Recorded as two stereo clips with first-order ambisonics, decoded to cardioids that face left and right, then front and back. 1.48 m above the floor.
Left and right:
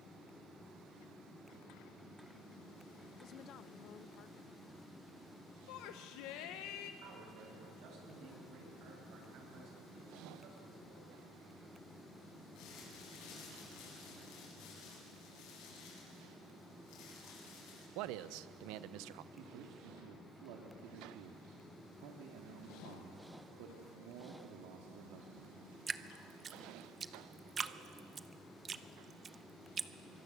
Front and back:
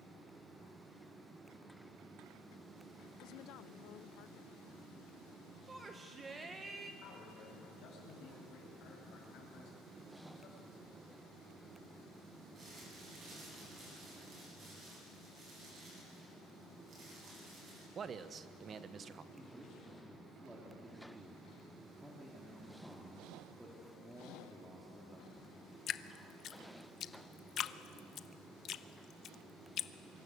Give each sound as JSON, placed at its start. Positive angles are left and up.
{"t": 3.2, "sound": "a woman speaking", "azimuth_deg": 40, "distance_m": 0.8}
{"t": 5.7, "sound": "a shout", "azimuth_deg": 105, "distance_m": 1.0}
{"t": 7.0, "sound": "a man speaking", "azimuth_deg": -50, "distance_m": 9.0}
{"t": 12.6, "sound": "crumpling", "azimuth_deg": 120, "distance_m": 9.5}
{"t": 17.9, "sound": "a man speaking", "azimuth_deg": -115, "distance_m": 1.0}
{"t": 19.3, "sound": "a man speaking", "azimuth_deg": -95, "distance_m": 2.5}
{"t": 25.9, "sound": "dripping", "azimuth_deg": -30, "distance_m": 0.6}